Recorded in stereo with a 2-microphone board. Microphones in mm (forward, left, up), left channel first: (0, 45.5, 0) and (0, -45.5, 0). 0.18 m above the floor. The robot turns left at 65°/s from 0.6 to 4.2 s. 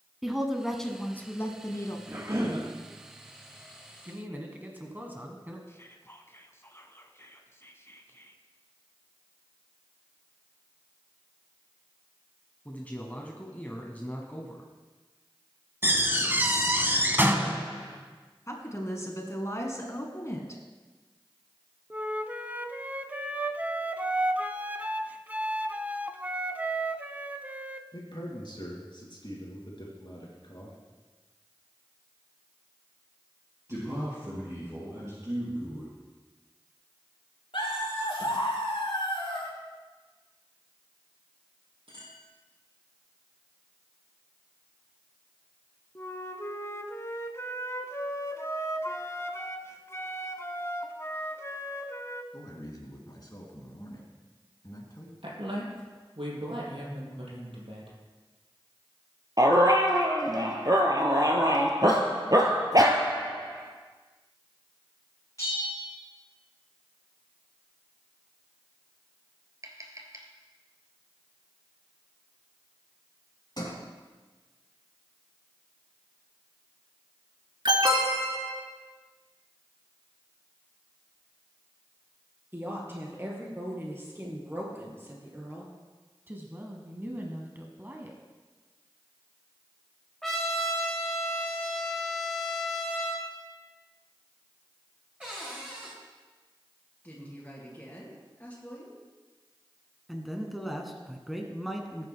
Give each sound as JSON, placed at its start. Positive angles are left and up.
{"t": 0.2, "sound": "a woman speaking", "azimuth_deg": -175, "distance_m": 1.2}
{"t": 2.1, "sound": "a cough", "azimuth_deg": -25, "distance_m": 3.0}
{"t": 4.0, "sound": "a man speaking", "side_deg": -25, "distance_m": 1.4}
{"t": 5.7, "sound": "whispering", "side_deg": 30, "distance_m": 1.1}
{"t": 12.7, "sound": "a man speaking", "side_deg": 15, "distance_m": 1.2}
{"t": 15.8, "sound": "a door slam", "side_deg": -25, "distance_m": 1.0}
{"t": 18.5, "sound": "a woman speaking", "side_deg": 30, "distance_m": 1.7}
{"t": 21.9, "sound": "a flute", "side_deg": -15, "distance_m": 0.5}
{"t": 27.9, "sound": "a man speaking", "side_deg": 60, "distance_m": 3.0}
{"t": 33.7, "sound": "a man speaking", "side_deg": -30, "distance_m": 4.0}
{"t": 37.5, "sound": "laughter", "side_deg": 65, "distance_m": 5.5}
{"t": 41.9, "sound": "a clink", "side_deg": -75, "distance_m": 5.0}
{"t": 46.0, "sound": "a flute", "side_deg": 30, "distance_m": 0.8}
{"t": 52.3, "sound": "a man speaking", "side_deg": 45, "distance_m": 2.5}
{"t": 55.2, "sound": "a woman speaking", "side_deg": -75, "distance_m": 4.0}
{"t": 59.4, "sound": "a dog barking", "side_deg": -40, "distance_m": 1.6}
{"t": 65.4, "sound": "a bell", "side_deg": 35, "distance_m": 4.5}
{"t": 69.6, "sound": "tapping", "side_deg": -35, "distance_m": 1.5}
{"t": 73.6, "sound": "a sliding door", "side_deg": 50, "distance_m": 4.0}
{"t": 77.7, "sound": "an alarm", "side_deg": -55, "distance_m": 3.0}
{"t": 82.5, "sound": "a woman speaking", "side_deg": -25, "distance_m": 3.0}
{"t": 86.3, "sound": "a woman speaking", "side_deg": -25, "distance_m": 1.1}
{"t": 90.2, "sound": "a trumpet", "side_deg": 5, "distance_m": 3.0}
{"t": 95.2, "sound": "a cupboard door", "side_deg": -15, "distance_m": 5.0}
{"t": 97.0, "sound": "a woman speaking", "side_deg": 15, "distance_m": 3.5}
{"t": 100.1, "sound": "a man speaking", "side_deg": 0, "distance_m": 1.4}